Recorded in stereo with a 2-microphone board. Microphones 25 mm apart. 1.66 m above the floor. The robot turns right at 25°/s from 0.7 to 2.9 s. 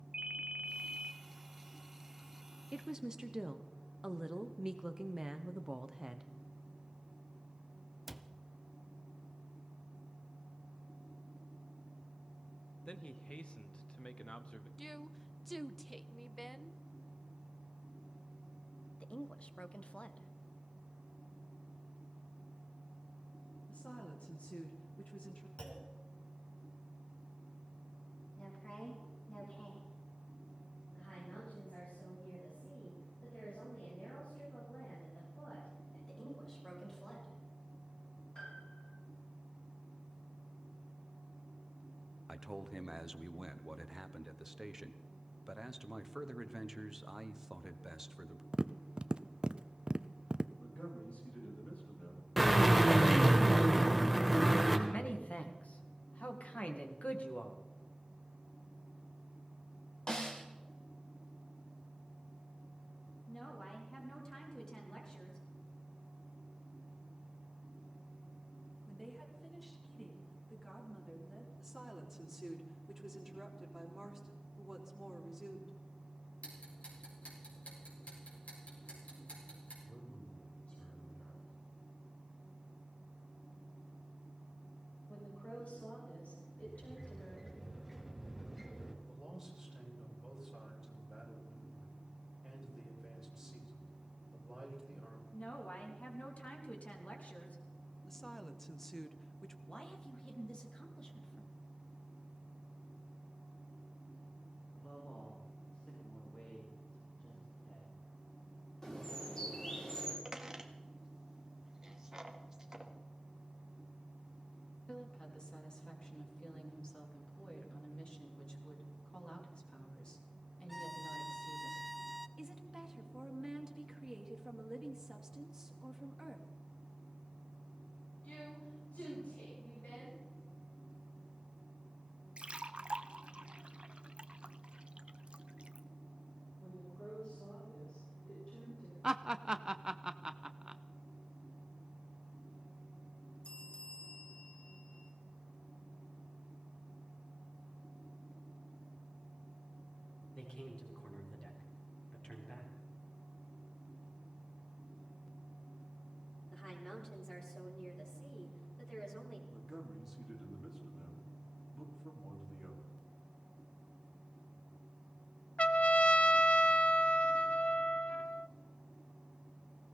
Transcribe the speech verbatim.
It was Mister Dill, a little, meek-looking man with a bald head. Then he hastened to make an observation. Do, do take me, Ben. The English broke and fled. A silence ensued, which was interesting. No prey, no pay. The high mountains are so near the sea that there is only a narrow strip of land at the foot. The English broke and fled. I told him as we went what had happened at the station, but as to my further adventures, I thought it best for the... Montgomery seated in the midst of them. Many thanks. How kind and good you are. No, I have no time to attend lectures. When they had finished eating, the godmother led a silence ensued, which was interrupted by Marston, who once more resumed. When the crow saw this, it turned to her. The loss sustained on both sides of the battle and of the advanced season obliged the army. No, I have no time to attend lectures. A silence ensued, which... Why have you hidden this accomplishment from me? Above all, Sycamore waved just ahead. Philip had the satisfaction of feeling himself employed on a mission which would call out his powers, and yet not exceed them. Is it better for a man to be created from a living substance or from earth? Do, do take me, Ben. When the crow saw this, it turned to They came to the corner of the deck, but turned back. The high mountains are so near the sea that there is only... Montgomery, seated in the midst of them, looked from one to the other.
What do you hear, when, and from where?
0.1 s a ringtone: 50° right (ahead or behind), 0.9 m; by 1.1 s 45° right (ahead or behind), 0.9 m
2.7 s a woman speaking: 30° right (ahead or behind), 0.9 m; by 6.3 s 25° right (ahead or behind), 0.9 m
8.1 s a cupboard door: 15° right (ahead or behind), 0.8 m
12.8 s a man speaking: 45° left (ahead or behind), 1.1 m
14.8 s a woman speaking: 10° left (ahead or behind), 0.7 m
19.0 s a woman speaking: 55° left (ahead or behind), 0.8 m
23.7 s a woman speaking: 60° left (ahead or behind), 1.6 m
25.6 s a clunk: 40° left (ahead or behind), 4 m
28.4 s a woman speaking: 50° left (ahead or behind), 3.5 m
30.9 s a woman speaking: 80° left, 9.5 m
36.1 s a woman speaking: 25° left (ahead or behind), 7 m
38.4 s a piano: 40° left (ahead or behind), 9 m
42.3 s a man speaking: 20° right (ahead or behind), 1.1 m
48.5 s tapping: 40° right (ahead or behind), 0.5 m
50.6 s a man speaking: 80° left, 9.5 m
52.4 s a drill: 5° right (ahead or behind), 2.5 m
54.9 s a man speaking: 85° left, 2 m
60.1 s a snare drum: 35° left (ahead or behind), 3 m
63.3 s a woman speaking: 35° left (ahead or behind), 3.5 m
68.9 s a woman speaking: 5° right (ahead or behind), 3 m
71.6 s a woman speaking: 10° right (ahead or behind), 3.5 m
76.4 s ticking: 75° left (ahead or behind), 7 m
79.8 s a man speaking: 55° left (ahead or behind), 6.5 m
85.1 s a woman speaking: 75° left (ahead or behind), 6 m
86.6 s a sliding door: 10° right (ahead or behind), 3.5 m
89.0 s a man speaking: 10° right (ahead or behind), 6.5 m
95.3 s a woman speaking: 80° left, 3 m
98.1 s a woman speaking: 15° left (ahead or behind), 1.2 m
99.7 s a man speaking: 40° left (ahead or behind), 2.5 m
104.7 s a man speaking: 60° left (ahead or behind), 5.5 m
108.8 s a bird: 30° left (ahead or behind), 6 m
110.2 s a squeak: 20° right (ahead or behind), 1.8 m
114.9 s a woman speaking: 35° left (ahead or behind), 3.5 m
120.7 s a violin: 10° left (ahead or behind), 0.7 m
122.4 s a woman speaking: 25° right (ahead or behind), 2.5 m
128.2 s a woman speaking: 85° left, 9 m
132.4 s a splash: 50° right (ahead or behind), 0.6 m
136.6 s a woman speaking: 55° left (ahead or behind), 7 m
139.0 s laughter: 35° right (ahead or behind), 0.7 m
143.4 s a bell: 55° left (ahead or behind), 2.5 m
150.3 s a man speaking: 40° left (ahead or behind), 4 m
156.5 s a woman speaking: 30° left (ahead or behind), 4.5 m
159.5 s a man speaking: 15° right (ahead or behind), 4 m
165.6 s a trumpet: 60° left (ahead or behind), 0.7 m